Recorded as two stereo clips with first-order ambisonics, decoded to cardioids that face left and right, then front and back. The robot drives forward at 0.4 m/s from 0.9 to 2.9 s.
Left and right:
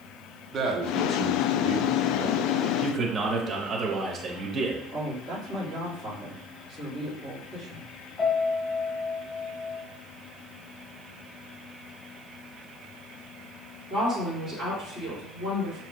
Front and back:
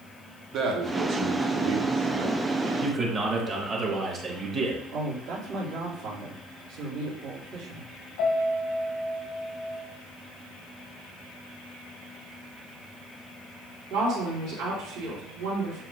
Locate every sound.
0.5 s a man speaking: 150° right, 0.9 m; by 2.4 s 165° right, 1.4 m
2.8 s a man speaking: 140° right, 0.9 m; by 4.8 s 145° right, 0.9 m
4.9 s a man speaking: 160° left, 1.6 m
8.2 s a piano: 35° left, 1.2 m
13.9 s a woman speaking: 165° left, 2 m